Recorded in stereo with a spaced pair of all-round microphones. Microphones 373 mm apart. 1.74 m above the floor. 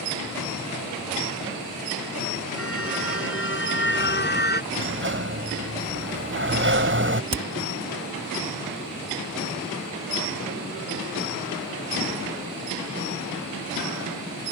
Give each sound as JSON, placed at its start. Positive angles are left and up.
{"t": 2.6, "sound": "a car horn", "side_deg": 35}
{"t": 4.7, "sound": "a sliding door", "side_deg": -30}
{"t": 7.3, "sound": "hammering", "side_deg": -35}